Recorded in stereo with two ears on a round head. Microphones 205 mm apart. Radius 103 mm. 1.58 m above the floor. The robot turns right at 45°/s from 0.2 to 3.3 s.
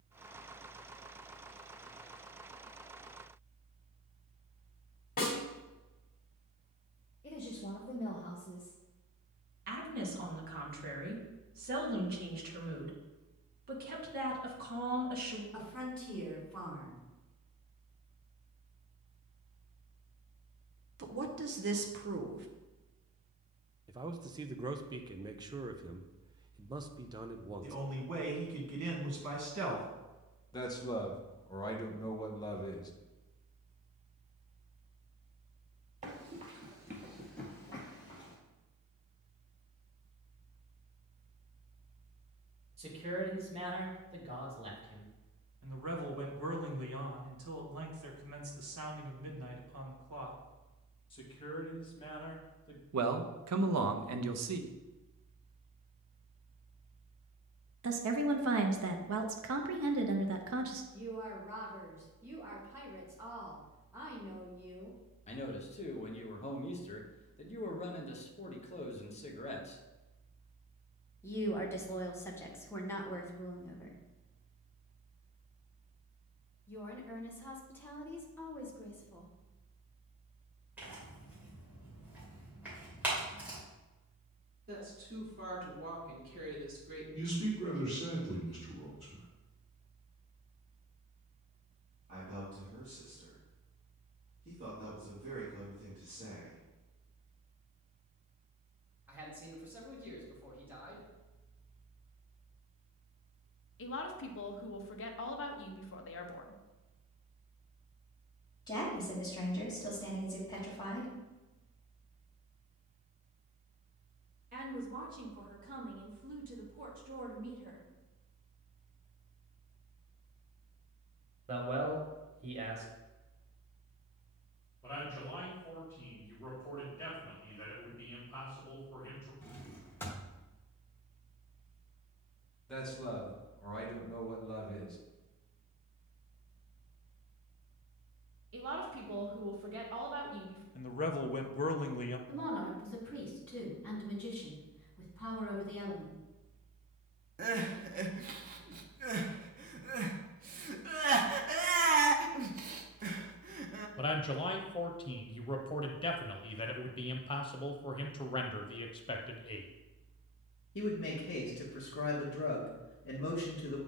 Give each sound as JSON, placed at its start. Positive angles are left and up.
{"t": 5.2, "sound": "a snare drum", "side_deg": 40, "distance_m": 2.5}
{"t": 7.2, "sound": "a woman speaking", "side_deg": 25, "distance_m": 1.0}
{"t": 9.7, "sound": "a woman speaking", "side_deg": -45, "distance_m": 1.9}
{"t": 15.5, "sound": "a woman speaking", "side_deg": 5, "distance_m": 3.5}
{"t": 21.0, "sound": "a woman speaking", "side_deg": -50, "distance_m": 1.0}
{"t": 23.9, "sound": "a man speaking", "side_deg": -20, "distance_m": 0.6}
{"t": 27.6, "sound": "a man speaking", "side_deg": -70, "distance_m": 2.0}
{"t": 30.5, "sound": "a man speaking", "side_deg": 20, "distance_m": 0.9}
{"t": 36.0, "sound": "running footsteps", "side_deg": -35, "distance_m": 2.0}
{"t": 42.8, "sound": "a man speaking", "side_deg": -30, "distance_m": 2.5}
{"t": 45.6, "sound": "a man speaking", "side_deg": -75, "distance_m": 1.9}
{"t": 51.1, "sound": "a man speaking", "side_deg": 25, "distance_m": 1.7}
{"t": 52.9, "sound": "a man speaking", "side_deg": -75, "distance_m": 0.8}
{"t": 57.8, "sound": "a woman speaking", "side_deg": -65, "distance_m": 0.7}
{"t": 60.9, "sound": "a woman speaking", "side_deg": -10, "distance_m": 1.8}
{"t": 65.3, "sound": "a man speaking", "side_deg": 30, "distance_m": 1.1}
{"t": 71.2, "sound": "a woman speaking", "side_deg": 10, "distance_m": 1.2}
{"t": 76.7, "sound": "a woman speaking", "side_deg": 10, "distance_m": 1.4}
{"t": 80.8, "sound": "tearing paper", "side_deg": -10, "distance_m": 2.5}
{"t": 84.7, "sound": "a woman speaking", "side_deg": -45, "distance_m": 3.0}
{"t": 87.1, "sound": "a man speaking", "side_deg": -30, "distance_m": 3.5}
{"t": 92.1, "sound": "a man speaking", "side_deg": -35, "distance_m": 2.5}
{"t": 99.1, "sound": "a man speaking", "side_deg": -10, "distance_m": 2.5}
{"t": 103.8, "sound": "a woman speaking", "side_deg": 60, "distance_m": 0.9}
{"t": 108.7, "sound": "a woman speaking", "side_deg": 20, "distance_m": 2.5}
{"t": 114.5, "sound": "a woman speaking", "side_deg": -40, "distance_m": 2.5}
{"t": 121.5, "sound": "a man speaking", "side_deg": -30, "distance_m": 1.3}
{"t": 124.8, "sound": "a man speaking", "side_deg": 10, "distance_m": 2.5}
{"t": 129.4, "sound": "a drawer", "side_deg": 10, "distance_m": 0.9}
{"t": 132.7, "sound": "a man speaking", "side_deg": 5, "distance_m": 2.0}
{"t": 138.5, "sound": "a woman speaking", "side_deg": -60, "distance_m": 1.2}
{"t": 140.8, "sound": "a man speaking", "side_deg": 35, "distance_m": 0.7}
{"t": 142.3, "sound": "a woman speaking", "side_deg": 5, "distance_m": 3.5}
{"t": 147.4, "sound": "crying", "side_deg": -35, "distance_m": 0.7}
{"t": 154.0, "sound": "a man speaking", "side_deg": 20, "distance_m": 0.7}
{"t": 160.8, "sound": "a man speaking", "side_deg": 50, "distance_m": 1.4}